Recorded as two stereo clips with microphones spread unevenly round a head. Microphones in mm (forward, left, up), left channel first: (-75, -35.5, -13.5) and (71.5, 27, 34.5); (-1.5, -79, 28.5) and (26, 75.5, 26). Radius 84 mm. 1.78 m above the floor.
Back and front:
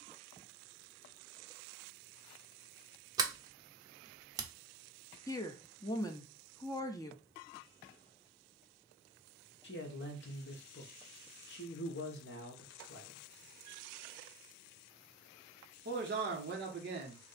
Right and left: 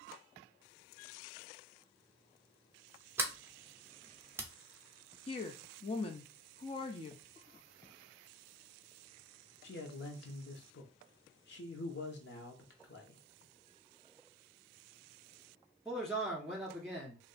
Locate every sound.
3.2 s a sliding door: 10° left, 0.5 m
5.3 s a woman speaking: 75° right, 0.6 m
9.6 s a man speaking: 125° right, 1.1 m
15.8 s a man speaking: 10° right, 1.8 m